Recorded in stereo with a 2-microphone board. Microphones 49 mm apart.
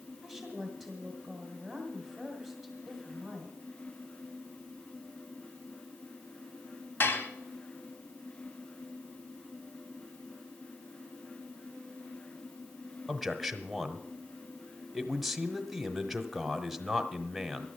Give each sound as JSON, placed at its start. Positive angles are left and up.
{"t": 0.2, "sound": "a woman speaking", "side_deg": -5, "distance_m": 1.9}
{"t": 7.0, "sound": "dishes clattering", "side_deg": 45, "distance_m": 1.2}
{"t": 13.1, "sound": "a man speaking", "side_deg": -5, "distance_m": 1.1}